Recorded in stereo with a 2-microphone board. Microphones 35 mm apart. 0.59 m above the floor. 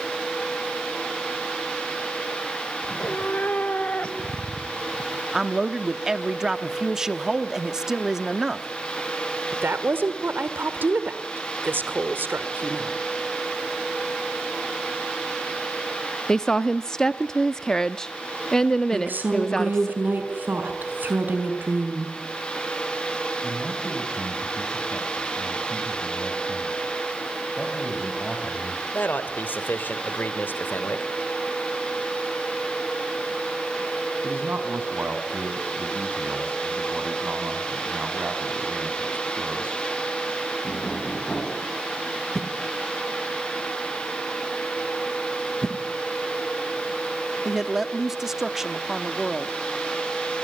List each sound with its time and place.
2.8 s a cat meowing: 75° left (ahead or behind), 1.4 m; by 5.2 s 10° left (ahead or behind), 2.5 m
5.3 s a man speaking: 15° right (ahead or behind), 1.0 m
9.5 s a woman speaking: 65° right (ahead or behind), 1.7 m
16.3 s a woman speaking: 15° left (ahead or behind), 0.7 m
18.9 s a woman speaking: 55° right (ahead or behind), 5.5 m
23.4 s a man speaking: 5° right (ahead or behind), 4.5 m
28.9 s a man speaking: 55° left (ahead or behind), 2.5 m
34.2 s a man speaking: 60° right (ahead or behind), 5 m
40.6 s knocking: 15° left (ahead or behind), 4 m
42.4 s a whoosh: 10° left (ahead or behind), 1.8 m
47.5 s a woman speaking: 10° right (ahead or behind), 0.9 m